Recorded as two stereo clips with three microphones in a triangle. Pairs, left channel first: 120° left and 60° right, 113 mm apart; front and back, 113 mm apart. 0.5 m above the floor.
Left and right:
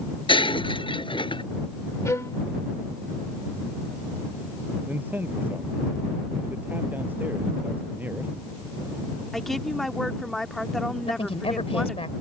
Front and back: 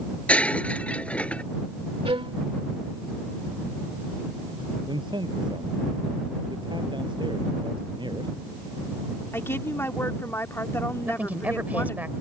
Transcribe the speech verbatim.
Then send someone. The path downstairs is nearest. I gave you my word for my part that I'll never forget one of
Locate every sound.
0.3 s breaking glass: 80° left
2.0 s a violin: 175° left
4.9 s a man speaking: 135° right
9.3 s a woman speaking: 35° left
11.1 s a woman speaking: 105° left